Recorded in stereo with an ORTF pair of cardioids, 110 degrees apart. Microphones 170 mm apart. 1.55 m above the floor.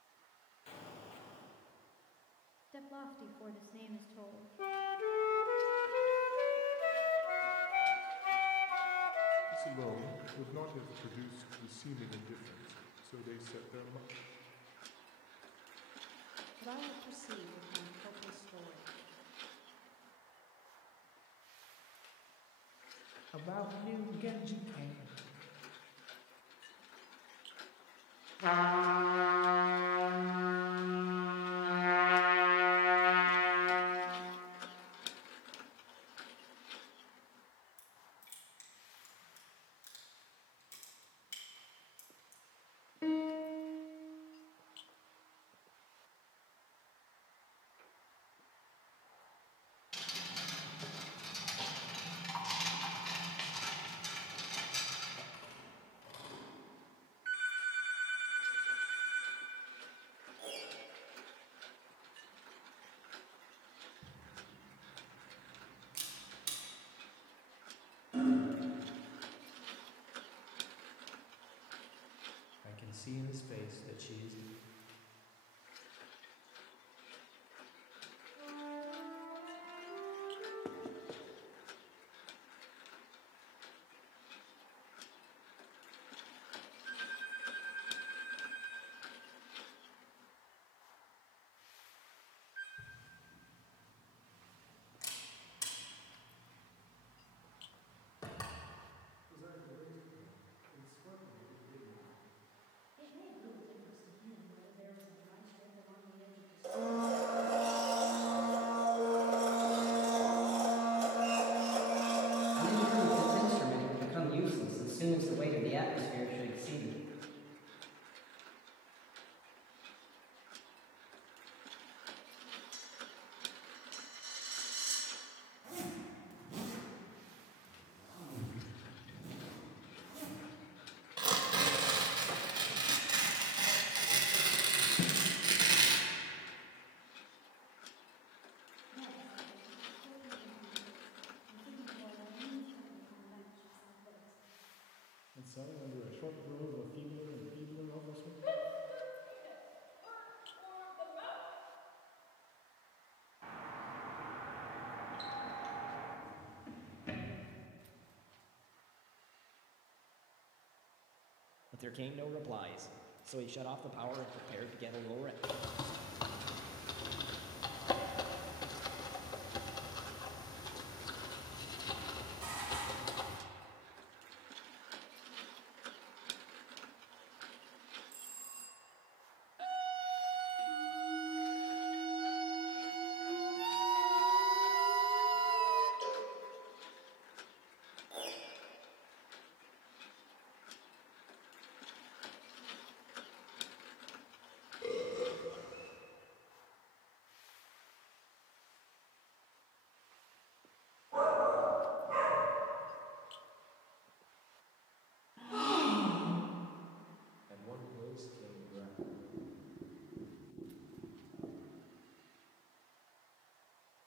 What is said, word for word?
Step lofty, for this name is told. This alone would not have produced the seeming indifference, so they set their mind. But I will proceed with my hopeless story. About New Genji came. See in his face that she is deep. As soon as the weight of the atmosphere should exceed it. And so, under a short row of a feebler and feebler officer. But there came no replies, so he shut off the power and prepared to get a lorette.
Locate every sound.
0.7 s an explosion: 40° left, 1.3 m
2.7 s a woman speaking: 10° left, 1.0 m
4.6 s a flute: 50° left, 0.6 m
9.5 s a man speaking: 70° left, 0.8 m
14.1 s a finger snap: 40° right, 4 m
16.6 s a woman speaking: 65° right, 0.6 m
23.3 s a woman speaking: 65° left, 0.9 m
28.4 s a trumpet: 65° left, 0.9 m
37.8 s crushing: 15° left, 1.9 m
43.0 s a piano: 15° left, 1.1 m
49.9 s dripping: straight ahead, 1.4 m
55.3 s chewing: 65° left, 3 m
57.2 s a phone ringing: 25° right, 2.5 m
60.4 s a piano: 55° right, 1.1 m
64.0 s a camera shutter: 65° right, 1.6 m
68.1 s hammering: 40° right, 3.5 m
72.6 s a man speaking: 50° left, 1.2 m
78.4 s a flute: 40° right, 3 m
80.7 s knocking: straight ahead, 0.8 m
86.8 s a phone ringing: 25° right, 3.5 m
92.8 s a camera shutter: 20° left, 2 m
99.3 s a man speaking: 55° right, 4 m
103.0 s a woman speaking: 60° right, 3 m
106.6 s a blender: 45° right, 1.8 m
112.6 s a man speaking: 10° left, 2.5 m
122.7 s a dropped coin: 55° right, 4 m
125.6 s a zipper: 45° right, 2 m
131.2 s tearing paper: 25° right, 0.9 m
135.0 s a snare drum: 55° left, 0.7 m
138.9 s a woman speaking: 35° left, 2 m
145.3 s a man speaking: 35° left, 1.2 m
148.4 s a shout: 60° left, 2 m
153.4 s a doorbell: 40° right, 1.6 m
156.2 s a drawer: 15° left, 2 m
161.7 s a man speaking: 40° right, 0.7 m
165.4 s a bird: 25° left, 0.6 m
172.4 s dishes clattering: 30° right, 3.5 m
178.1 s a bell: 65° right, 1.6 m
179.6 s a scream: 30° right, 0.7 m
186.0 s a cowbell: 20° right, 1.7 m
188.1 s a piano: 10° right, 0.8 m
194.8 s a bird: 25° left, 2.5 m
201.1 s a shout: 50° right, 2.5 m
205.4 s a gasp: 5° left, 1.6 m
207.5 s a man speaking: 25° right, 2.5 m
209.0 s tapping: 15° right, 1.0 m